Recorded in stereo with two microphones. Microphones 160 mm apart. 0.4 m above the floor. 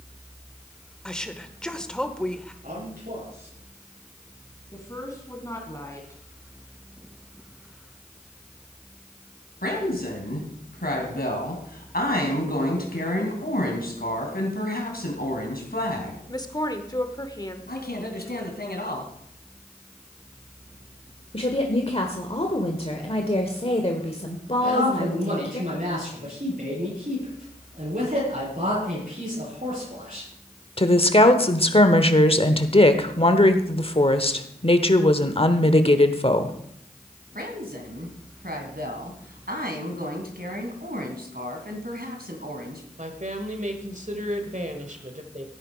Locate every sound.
1.1 s a woman speaking: 5° left (ahead or behind), 1.0 m
2.6 s a man speaking: 65° right (ahead or behind), 9 m
4.7 s a woman speaking: 20° left (ahead or behind), 3.5 m
9.6 s a woman speaking: 70° left (ahead or behind), 3 m
16.3 s a woman speaking: 25° left (ahead or behind), 1.1 m
17.7 s a man speaking: 75° left (ahead or behind), 3 m
21.3 s a woman speaking: 35° left (ahead or behind), 1.3 m
24.6 s a man speaking: 60° right (ahead or behind), 9 m
30.8 s a woman speaking: 35° left (ahead or behind), 1.0 m
37.4 s a woman speaking: 70° right (ahead or behind), 2.5 m
43.0 s a woman speaking: 50° right (ahead or behind), 1.4 m